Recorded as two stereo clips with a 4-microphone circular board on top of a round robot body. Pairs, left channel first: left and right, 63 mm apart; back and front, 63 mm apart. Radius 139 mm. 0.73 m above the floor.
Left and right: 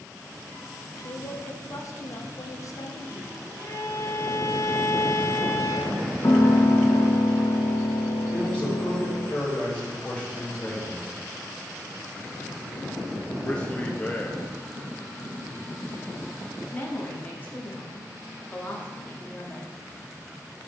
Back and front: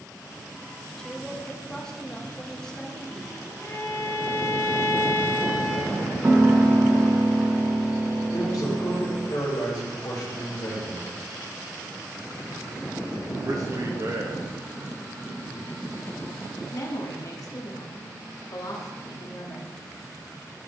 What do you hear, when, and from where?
1.0 s a woman speaking: 100° left, 1.3 m
3.6 s a violin: 130° left, 0.9 m
6.2 s a piano: 55° left, 1.2 m
8.3 s a man speaking: 160° left, 3.5 m
13.4 s a man speaking: 20° left, 0.9 m
16.7 s a woman speaking: 150° left, 1.7 m